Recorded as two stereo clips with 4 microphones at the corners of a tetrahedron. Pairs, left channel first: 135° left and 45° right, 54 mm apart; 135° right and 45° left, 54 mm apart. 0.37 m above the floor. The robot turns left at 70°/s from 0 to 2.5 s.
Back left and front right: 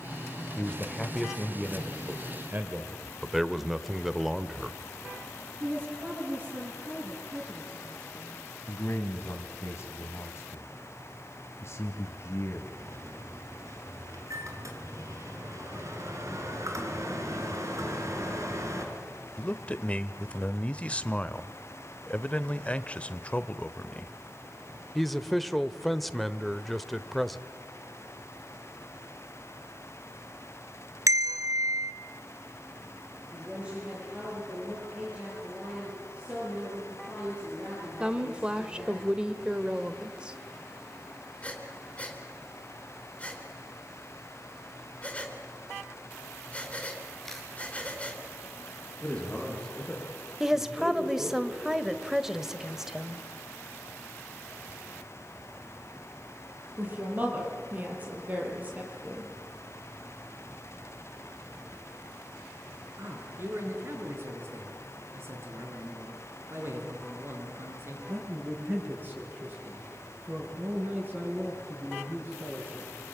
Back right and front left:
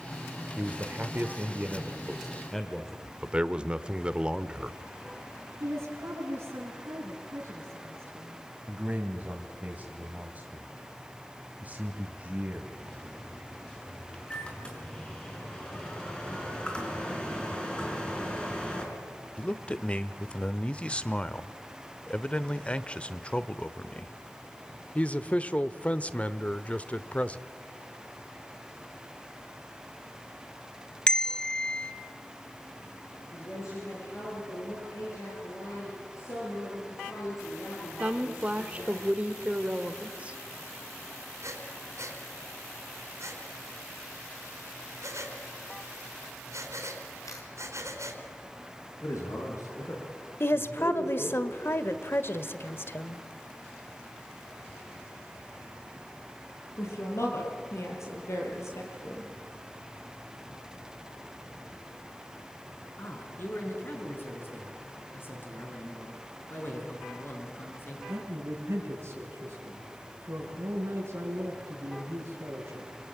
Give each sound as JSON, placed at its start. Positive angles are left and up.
{"t": 0.6, "sound": "a man speaking", "azimuth_deg": 85, "distance_m": 1.7}
{"t": 3.2, "sound": "a man speaking", "azimuth_deg": 40, "distance_m": 1.0}
{"t": 5.6, "sound": "a woman speaking", "azimuth_deg": 5, "distance_m": 6.5}
{"t": 8.7, "sound": "a man speaking", "azimuth_deg": 105, "distance_m": 2.0}
{"t": 12.8, "sound": "a microwave", "azimuth_deg": -60, "distance_m": 4.5}
{"t": 19.4, "sound": "a man speaking", "azimuth_deg": 175, "distance_m": 0.9}
{"t": 24.9, "sound": "a man speaking", "azimuth_deg": -145, "distance_m": 0.8}
{"t": 31.1, "sound": "a bell", "azimuth_deg": -60, "distance_m": 1.2}
{"t": 33.3, "sound": "a woman speaking", "azimuth_deg": -115, "distance_m": 8.5}
{"t": 38.0, "sound": "a woman speaking", "azimuth_deg": 10, "distance_m": 1.2}
{"t": 41.4, "sound": "breathing", "azimuth_deg": 70, "distance_m": 4.0}
{"t": 47.2, "sound": "a camera shutter", "azimuth_deg": -140, "distance_m": 5.5}
{"t": 49.0, "sound": "a man speaking", "azimuth_deg": -150, "distance_m": 7.5}
{"t": 50.4, "sound": "a woman speaking", "azimuth_deg": -125, "distance_m": 1.4}
{"t": 56.8, "sound": "a woman speaking", "azimuth_deg": -105, "distance_m": 8.0}
{"t": 63.0, "sound": "a man speaking", "azimuth_deg": -85, "distance_m": 5.5}
{"t": 68.1, "sound": "a man speaking", "azimuth_deg": 5, "distance_m": 6.5}